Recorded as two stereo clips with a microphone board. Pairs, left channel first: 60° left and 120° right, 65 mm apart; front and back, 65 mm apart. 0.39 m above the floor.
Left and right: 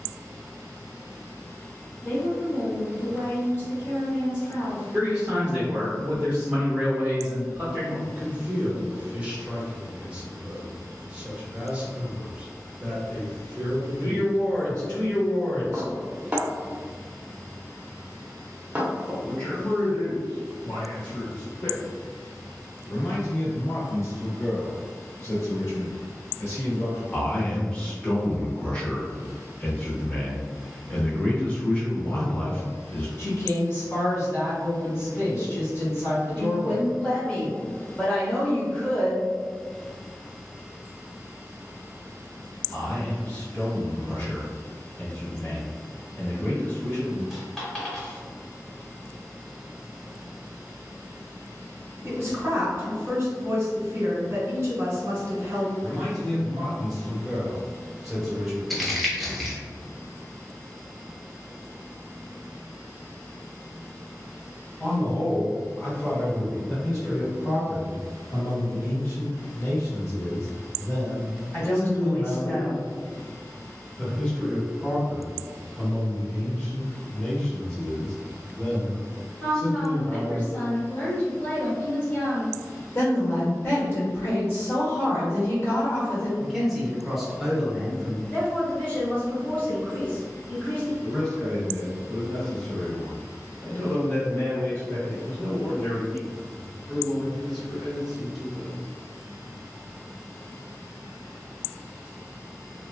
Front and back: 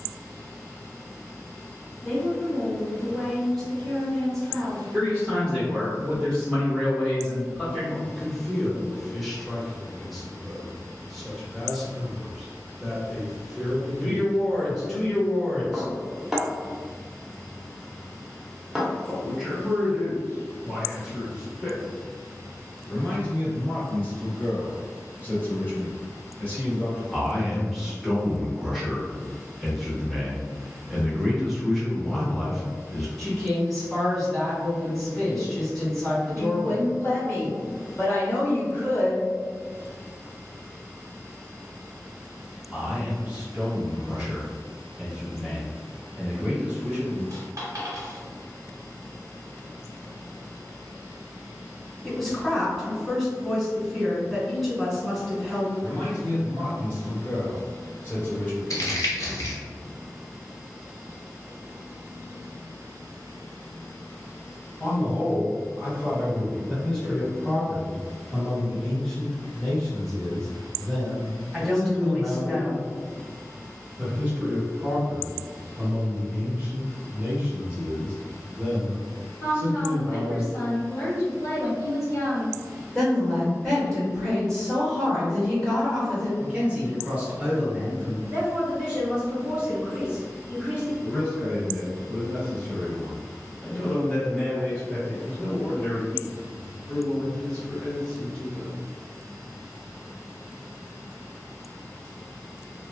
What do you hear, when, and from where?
2.0 s a woman speaking: 80° left, 1.0 m
4.9 s a man speaking: 65° right, 1.1 m
8.1 s a man speaking: 90° right, 0.8 m
14.0 s a man speaking: 85° left, 1.6 m
15.7 s dishes clattering: 105° right, 0.6 m
19.2 s a man speaking: 100° left, 0.9 m
22.9 s a man speaking: 60° left, 1.4 m
27.1 s a man speaking: 90° left, 0.8 m
33.2 s a woman speaking: 85° left, 1.7 m
36.4 s a woman speaking: straight ahead, 1.1 m
42.7 s a man speaking: 115° left, 1.5 m
47.3 s a dropped coin: 145° left, 1.1 m
52.0 s a woman speaking: 80° right, 1.3 m
55.8 s a man speaking: 35° right, 1.3 m
58.7 s crumpling: 25° right, 0.8 m
64.8 s a man speaking: 5° left, 1.7 m
66.7 s a man speaking: 75° left, 1.6 m
71.5 s a man speaking: 80° left, 1.3 m
74.0 s a man speaking: 130° left, 1.2 m
79.4 s a woman speaking: 5° left, 1.6 m
83.0 s a woman speaking: 75° left, 1.3 m
86.4 s a man speaking: 160° left, 0.9 m
88.3 s a woman speaking: 115° left, 1.7 m
91.0 s a man speaking: 30° right, 1.4 m
93.6 s a man speaking: 55° left, 1.2 m
96.9 s a woman speaking: 50° right, 1.0 m